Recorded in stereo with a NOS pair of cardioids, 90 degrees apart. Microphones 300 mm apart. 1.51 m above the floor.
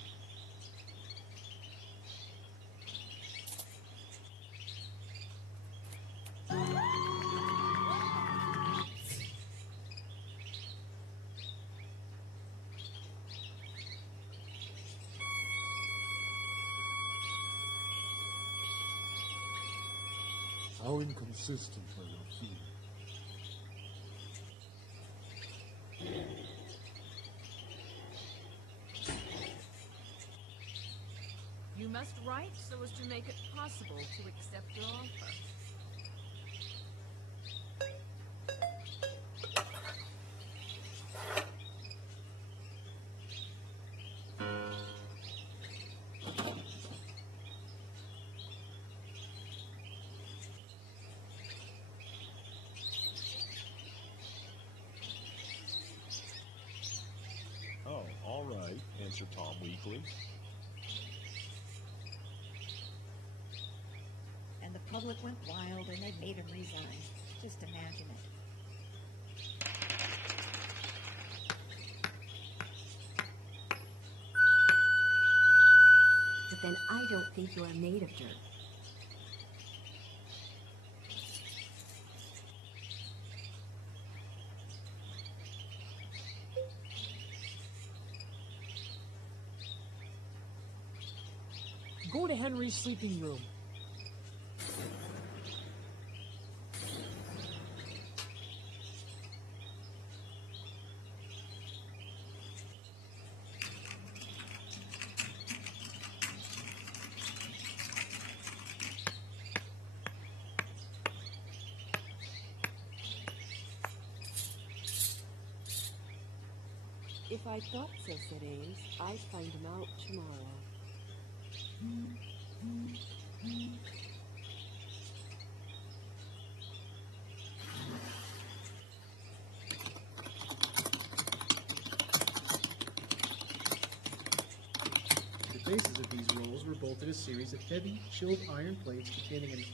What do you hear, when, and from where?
3.5 s a camera shutter: 20° right, 1.1 m
6.5 s a clap: 45° left, 1.6 m
8.9 s a whoosh: 35° left, 5.5 m
15.2 s a violin: 5° right, 1.7 m
20.8 s a man speaking: 15° right, 1.7 m
26.0 s breathing: 40° left, 0.6 m
29.1 s a door slam: 30° left, 2.5 m
31.8 s a woman speaking: 60° right, 0.8 m
37.8 s a ringtone: 60° right, 3 m
39.6 s scissors: 5° right, 3.5 m
44.4 s a piano: 45° right, 2.5 m
46.2 s a rattle: 15° right, 1.5 m
52.8 s a bird: 25° left, 3.5 m
57.9 s a man speaking: 25° left, 0.8 m
64.6 s a woman speaking: 25° left, 1.6 m
69.6 s a rattle: 5° right, 1.0 m
71.5 s hammering: 60° left, 2.0 m
74.3 s a flute: straight ahead, 0.5 m
76.5 s a woman speaking: 60° right, 1.7 m
81.2 s keys jangling: 35° left, 3.5 m
86.6 s a cowbell: 55° right, 1.2 m
92.0 s a woman speaking: 15° right, 0.7 m
94.6 s an explosion: 40° left, 1.1 m
98.2 s a snare drum: 55° left, 2.5 m
103.6 s typing on a keyboard: 45° left, 2.5 m
109.1 s hammering: 5° left, 1.0 m
114.2 s cutlery clinking: 40° right, 3.5 m
117.3 s a woman speaking: 20° right, 0.7 m
121.8 s a phone buzzing: 30° left, 5 m
127.6 s a splash: 50° left, 5 m
129.7 s writing: 15° right, 0.8 m
135.5 s a man speaking: 40° right, 2 m